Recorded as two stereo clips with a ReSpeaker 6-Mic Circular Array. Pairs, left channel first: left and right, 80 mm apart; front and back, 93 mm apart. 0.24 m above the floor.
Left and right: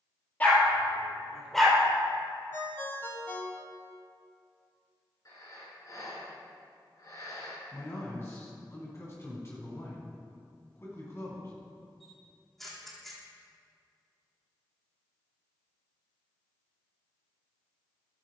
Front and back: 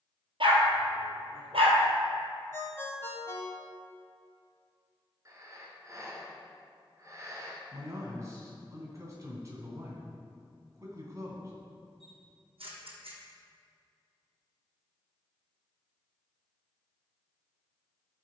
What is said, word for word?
My eyes, unaccustomed to the light, quickly closed.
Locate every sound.
0.4 s a dog barking: 160° left, 2.5 m; by 1.8 s straight behind, 2.5 m
2.5 s a ringtone: 45° left, 1.0 m
5.2 s breathing: 130° left, 1.8 m
7.7 s a man speaking: 135° left, 2.5 m
12.0 s a camera shutter: straight behind, 2.5 m